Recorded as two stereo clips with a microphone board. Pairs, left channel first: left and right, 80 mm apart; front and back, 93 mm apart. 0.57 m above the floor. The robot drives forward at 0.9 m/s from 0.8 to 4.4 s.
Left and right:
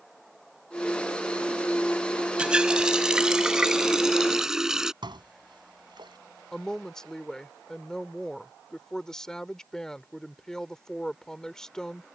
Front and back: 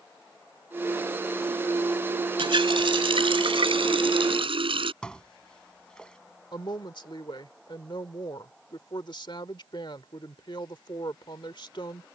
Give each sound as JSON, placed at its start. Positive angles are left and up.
{"t": 2.4, "sound": "a running tap", "azimuth_deg": -170}
{"t": 5.0, "sound": "dishes clattering", "azimuth_deg": -80}
{"t": 6.5, "sound": "a woman speaking", "azimuth_deg": 10}